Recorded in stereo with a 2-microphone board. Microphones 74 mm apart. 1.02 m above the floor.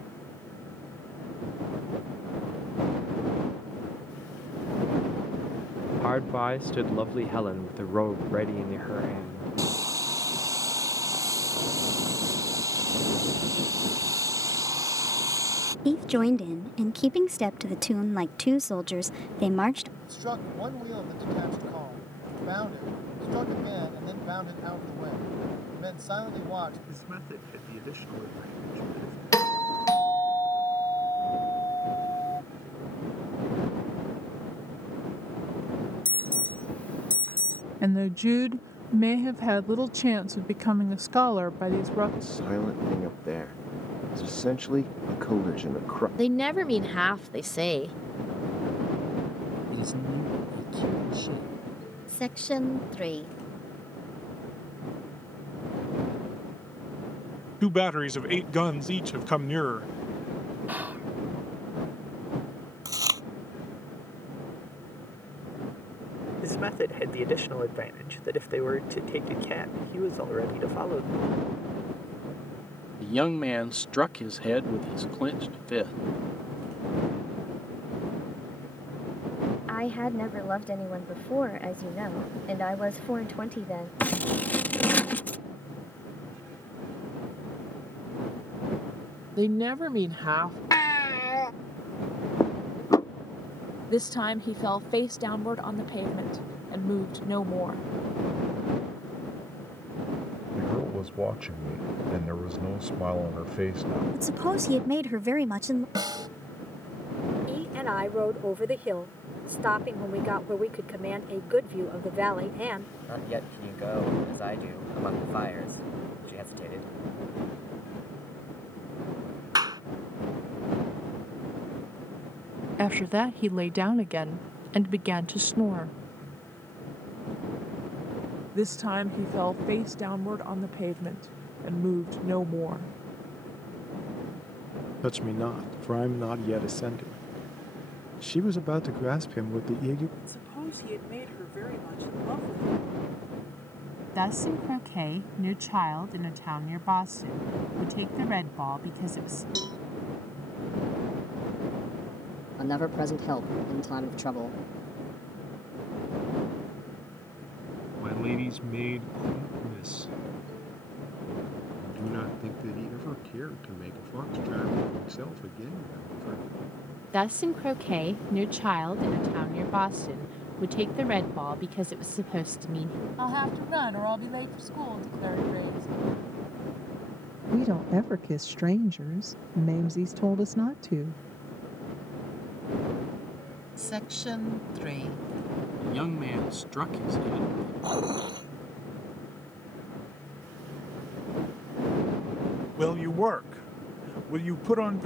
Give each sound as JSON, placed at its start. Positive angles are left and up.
{"t": 6.0, "sound": "a man speaking", "side_deg": 20}
{"t": 9.6, "sound": "sawing", "side_deg": -50}
{"t": 15.8, "sound": "a woman speaking", "side_deg": -5}
{"t": 20.0, "sound": "a man speaking", "side_deg": -85}
{"t": 26.9, "sound": "a man speaking", "side_deg": -40}
{"t": 29.3, "sound": "a doorbell", "side_deg": 50}
{"t": 36.0, "sound": "an alarm", "side_deg": 20}
{"t": 37.8, "sound": "a woman speaking", "side_deg": -40}
{"t": 42.2, "sound": "a man speaking", "side_deg": 15}
{"t": 46.2, "sound": "a woman speaking", "side_deg": 5}
{"t": 49.7, "sound": "a man speaking", "side_deg": -75}
{"t": 52.1, "sound": "a woman speaking", "side_deg": 15}
{"t": 57.6, "sound": "a man speaking", "side_deg": 10}
{"t": 60.7, "sound": "whispering", "side_deg": -25}
{"t": 62.9, "sound": "chewing", "side_deg": -55}
{"t": 66.4, "sound": "a man speaking", "side_deg": 35}
{"t": 73.0, "sound": "a man speaking", "side_deg": 15}
{"t": 79.7, "sound": "a woman speaking", "side_deg": 20}
{"t": 84.0, "sound": "scissors", "side_deg": 25}
{"t": 89.4, "sound": "a woman speaking", "side_deg": -60}
{"t": 90.7, "sound": "a baby crying", "side_deg": 55}
{"t": 92.4, "sound": "dishes clattering", "side_deg": 50}
{"t": 93.9, "sound": "a woman speaking", "side_deg": 65}
{"t": 100.6, "sound": "a man speaking", "side_deg": -15}
{"t": 104.1, "sound": "a woman speaking", "side_deg": -35}
{"t": 106.0, "sound": "a snare drum", "side_deg": -65}
{"t": 107.5, "sound": "a woman speaking", "side_deg": -25}
{"t": 113.1, "sound": "a man speaking", "side_deg": 25}
{"t": 119.5, "sound": "a clap", "side_deg": -65}
{"t": 122.8, "sound": "a woman speaking", "side_deg": -25}
{"t": 128.6, "sound": "a woman speaking", "side_deg": -40}
{"t": 135.0, "sound": "a man speaking", "side_deg": 10}
{"t": 140.2, "sound": "a woman speaking", "side_deg": 30}
{"t": 144.2, "sound": "a woman speaking", "side_deg": -35}
{"t": 149.6, "sound": "a cowbell", "side_deg": -65}
{"t": 152.6, "sound": "a man speaking", "side_deg": 55}
{"t": 158.0, "sound": "a man speaking", "side_deg": -15}
{"t": 161.8, "sound": "a man speaking", "side_deg": -10}
{"t": 167.1, "sound": "a woman speaking", "side_deg": -20}
{"t": 173.2, "sound": "a woman speaking", "side_deg": -75}
{"t": 177.5, "sound": "a woman speaking", "side_deg": -45}
{"t": 183.8, "sound": "a woman speaking", "side_deg": -10}
{"t": 185.8, "sound": "a man speaking", "side_deg": 0}
{"t": 187.8, "sound": "dishes clattering", "side_deg": -80}
{"t": 192.8, "sound": "a woman speaking", "side_deg": 0}